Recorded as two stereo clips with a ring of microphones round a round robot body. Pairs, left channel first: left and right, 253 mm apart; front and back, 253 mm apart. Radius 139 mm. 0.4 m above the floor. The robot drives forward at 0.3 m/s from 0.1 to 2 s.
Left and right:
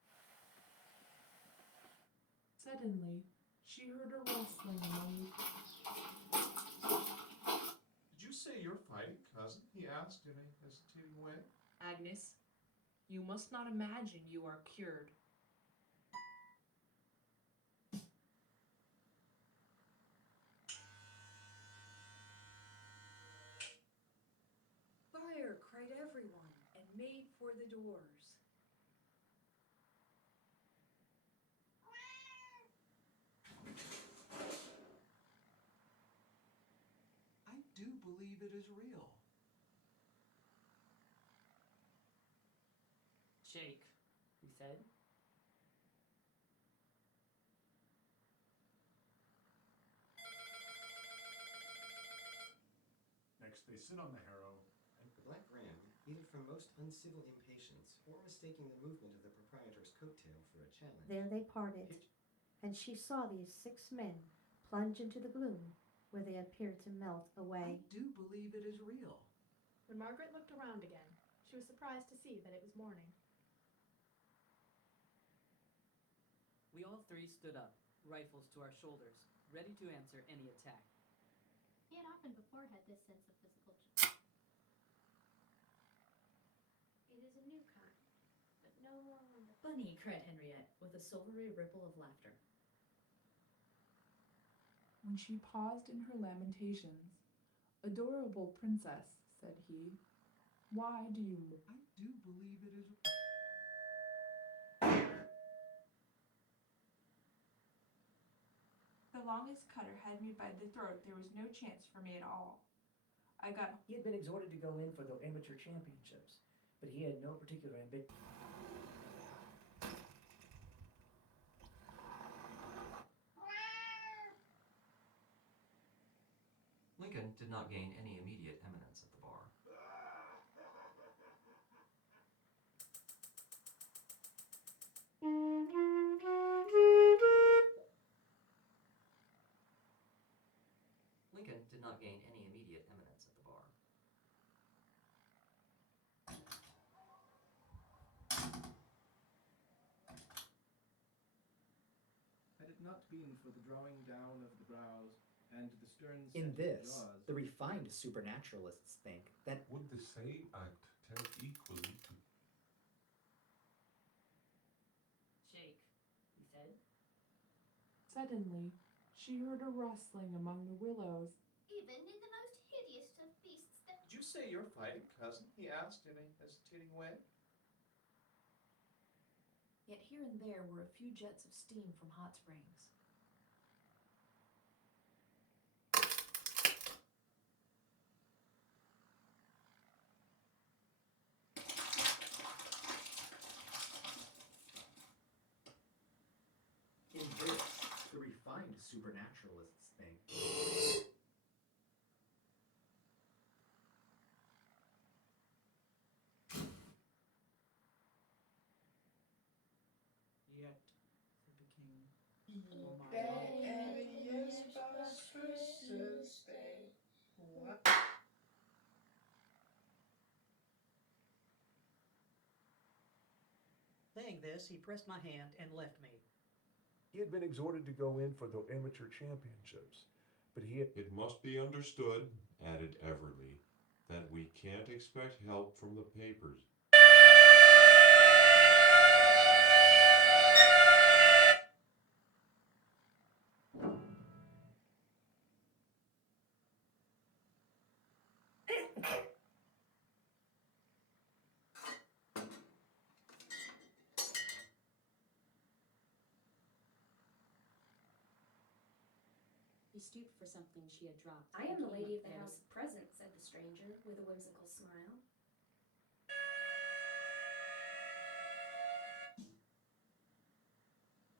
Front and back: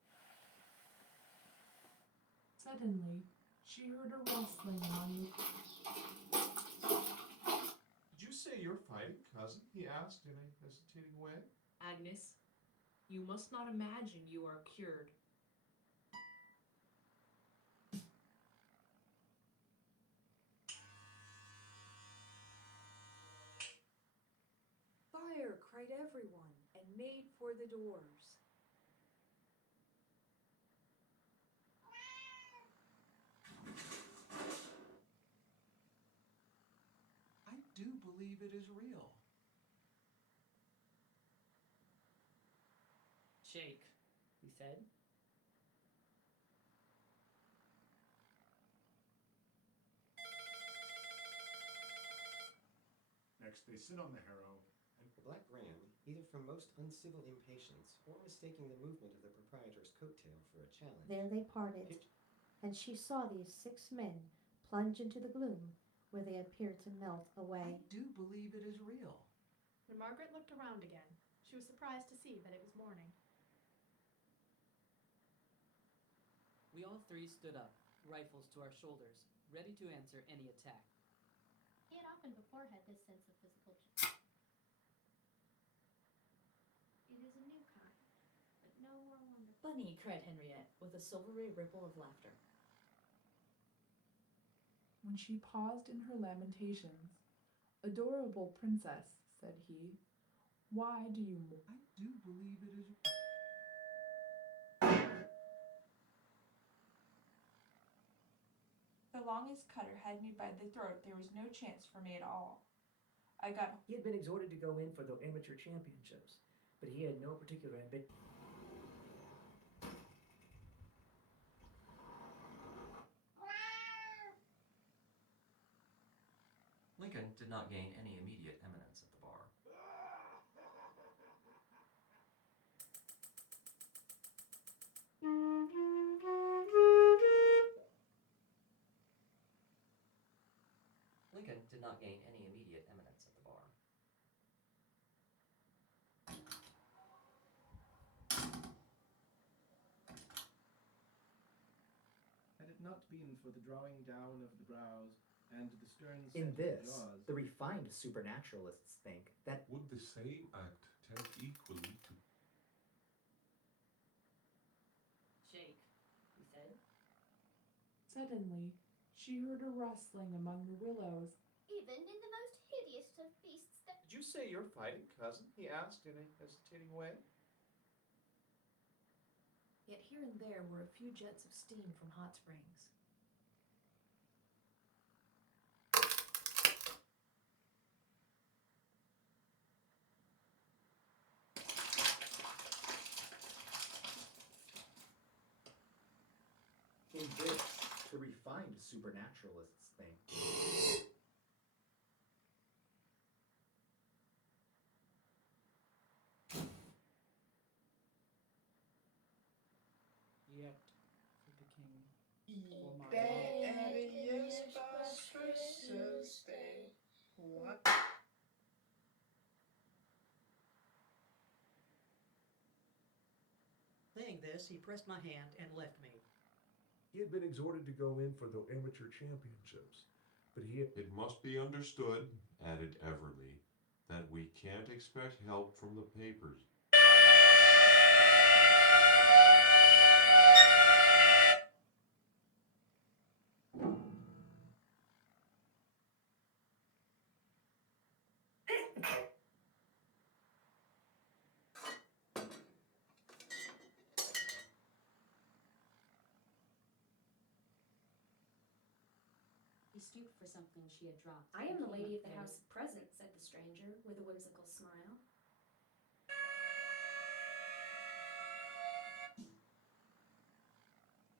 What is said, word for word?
Suddenly, she heard a rustling among the... Did you say you're fighting, cousin? He asked in a hesitating way. Agnes, you must not imagine you are cured. Fire, cried everyone, and made for the doors. I do believe it is real. Shake, he said. Next, they sit on the harrow. The black ran, either from most uncivil impatience or mistaking the movement of the proprietor's coattail for a challenge. There they parted, it... and she saw these six men plunge into the gloom, where they appeared to melt away. I do believe it is real. When Margaret looked around again, she was surprised to see that it was morning. We all three stood up, rifles to our shoulders, ready to answer any attack. He had often before had this sense of physical... It is a new kind, but no more wonderful. Bunny, cried Henriette, with a silvery ripple of laughter. When she paused in her lamentations, adorable princess, said he, why do you... I do believe it is... The longest cutter had me by the throat. There was no chance for me at all. I got... He had been exhorted to go in for the amateur championships, but he had no particular ambition. Lincoln did not gain any immediate eminence at the bar. Lincoln did not gain any immediate eminence at the bar. Had it not been for the drawing down of the brows and the stern set In this, jaws, the refined supernaturalists think that... Would the same act tend equally to... Shake, he said. Suddenly, she heard a rustling among the willows. Even in the most hideous of beasts that... Did you say you're fighting, cousin? He asked in a hesitating way. Yet here and there were a few jets of steam from hot springs. In this, the refined supernaturalists think. Yet, said the king, for my What? Saying this, he pressed my hand and left me. He had been exhorted to go in for the amateur championships, but he had... It must be understood, added Everly, that we can't expect help from the papers. He stooped for something she had dropped. I am the lady of the house at present, said the stranger, with a whimsical smile.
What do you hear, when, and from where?
2.6 s a woman speaking: 105° left, 2.5 m
4.3 s footsteps: 90° left, 1.1 m; by 7.7 s 130° left, 2.5 m
8.1 s a man speaking: 145° left, 2.5 m
11.8 s a woman speaking: 20° right, 1.0 m
16.1 s a guitar: 140° left, 3.5 m
17.9 s a snare drum: 120° left, 3 m
20.7 s a buzzer: 125° left, 3.5 m
25.1 s a woman speaking: 105° left, 1.3 m
31.8 s a cat meowing: 105° left, 2 m
33.4 s a splash: 140° left, 3 m
37.5 s a woman speaking: 135° left, 2.0 m
43.4 s a woman speaking: 155° left, 1.1 m
50.2 s a ringtone: 135° left, 3 m
53.4 s a man speaking: 170° left, 2 m
55.2 s a man speaking: 120° left, 1.2 m
61.0 s a woman speaking: 155° left, 0.8 m
67.6 s a woman speaking: 105° left, 2.5 m
69.9 s a woman speaking: 165° right, 1.1 m
76.7 s a man speaking: 155° left, 0.7 m
81.9 s a woman speaking: 115° left, 3 m
84.0 s a thud: 55° right, 0.6 m
87.1 s a woman speaking: 130° left, 3 m
89.6 s a woman speaking: 115° left, 1.7 m
95.0 s a woman speaking: 135° left, 0.9 m
101.7 s a woman speaking: 110° left, 3.5 m
103.0 s a clink: 140° right, 0.6 m
104.8 s hammering: 160° left, 2 m
109.1 s a woman speaking: 120° left, 3.5 m
113.9 s a man speaking: 145° left, 1.4 m
118.1 s a sliding door: 70° right, 0.5 m
123.4 s a cat meowing: 145° left, 1.6 m
127.0 s a man speaking: 145° left, 3.5 m
129.6 s laughter: 140° left, 2.5 m
132.8 s scissors: 130° left, 2.5 m
135.2 s a flute: 5° right, 1.0 m
137.8 s a pop: 150° left, 3 m
141.3 s a man speaking: 135° right, 1.5 m
146.3 s a door slam: 170° left, 1.9 m
152.6 s a man speaking: 105° left, 3 m
156.3 s a man speaking: 75° right, 0.9 m
159.7 s a man speaking: 170° left, 1.9 m
161.2 s a crack: 95° right, 0.7 m
165.4 s a woman speaking: 125° left, 2 m
168.1 s a woman speaking: 150° right, 1.1 m
171.7 s a woman speaking: 110° left, 2 m
174.0 s a man speaking: 100° left, 1.5 m
179.9 s a woman speaking: 150° left, 1.9 m
185.9 s a crack: 150° right, 0.7 m
191.6 s crumpling: 145° left, 3 m
197.1 s a man speaking: 115° left, 2 m
200.3 s breathing: 130° left, 3 m
206.5 s a camera shutter: 115° left, 1.4 m
210.5 s a woman speaking: 115° left, 1.2 m
212.5 s singing: 160° left, 0.7 m
217.8 s a clap: 65° right, 0.7 m
224.2 s a man speaking: 175° left, 1.0 m
227.1 s a man speaking: 5° left, 1.0 m
230.9 s a man speaking: 60° left, 1.6 m
236.9 s an alarm: 5° left, 1.1 m
240.5 s a violin: 130° left, 3 m
243.7 s a piano: 125° left, 2.5 m
248.7 s a sneeze: 160° right, 1.2 m
251.8 s a clink: 90° left, 0.8 m
254.2 s breaking glass: 130° left, 2 m
259.9 s a woman speaking: 50° right, 1.4 m
261.5 s a woman speaking: 145° left, 2.5 m
266.3 s an alarm: 135° left, 2 m
269.4 s a snare drum: 115° left, 2 m